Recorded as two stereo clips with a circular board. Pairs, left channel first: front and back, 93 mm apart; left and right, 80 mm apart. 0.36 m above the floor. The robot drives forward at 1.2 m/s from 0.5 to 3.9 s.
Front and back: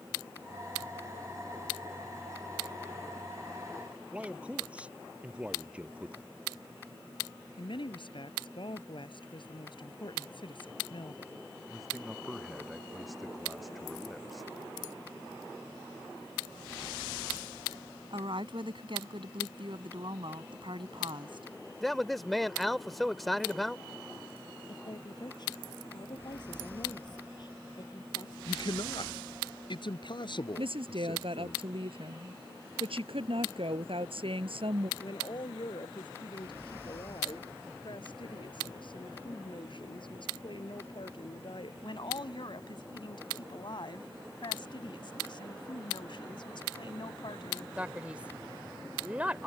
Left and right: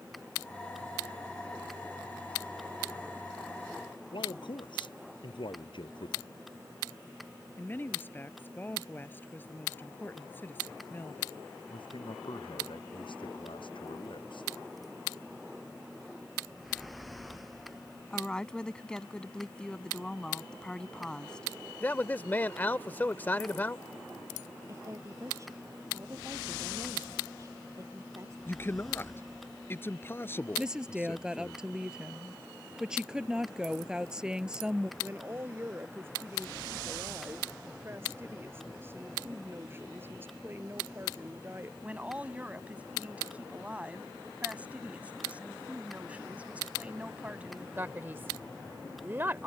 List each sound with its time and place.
4.1 s a man speaking: 105° left
7.6 s a woman speaking: 25° left
11.7 s a man speaking: 90° left
18.1 s a woman speaking: 170° left
21.8 s a man speaking: 90° left
24.7 s a woman speaking: 40° right
28.5 s a man speaking: 30° left
30.6 s a woman speaking: 170° right
35.0 s a woman speaking: 25° right
41.8 s a woman speaking: 20° right
47.8 s a man speaking: 120° right